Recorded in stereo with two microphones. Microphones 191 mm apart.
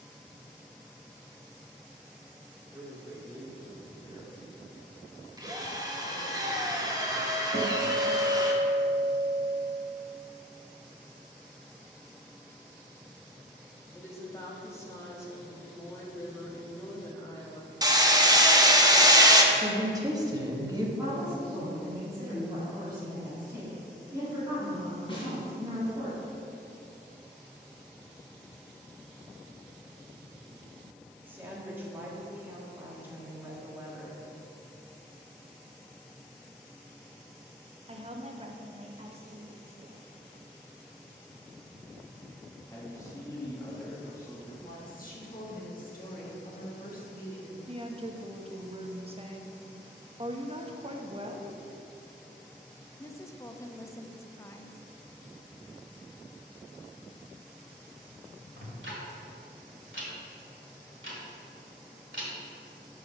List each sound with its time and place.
2.7 s a man speaking: 15° right (ahead or behind), 1.0 m
5.4 s a drill: 20° right (ahead or behind), 1.0 m
7.5 s a guitar: 80° right, 2 m
13.9 s a woman speaking: 15° left (ahead or behind), 1.4 m
17.8 s hammering: 20° right (ahead or behind), 0.7 m
19.5 s a woman speaking: 20° right (ahead or behind), 1.1 m
21.0 s a woman speaking: 15° right (ahead or behind), 2 m
25.1 s a snare drum: 25° left (ahead or behind), 2.0 m
31.3 s a woman speaking: 10° right (ahead or behind), 1.4 m
37.9 s a woman speaking: 30° right (ahead or behind), 0.7 m
42.7 s a man speaking: 15° left (ahead or behind), 1.5 m
44.6 s a woman speaking: 45° left (ahead or behind), 1.6 m
47.7 s a woman speaking: 30° right (ahead or behind), 0.7 m
53.0 s a woman speaking: 15° left (ahead or behind), 0.5 m
58.6 s ticking: 80° right, 1.6 m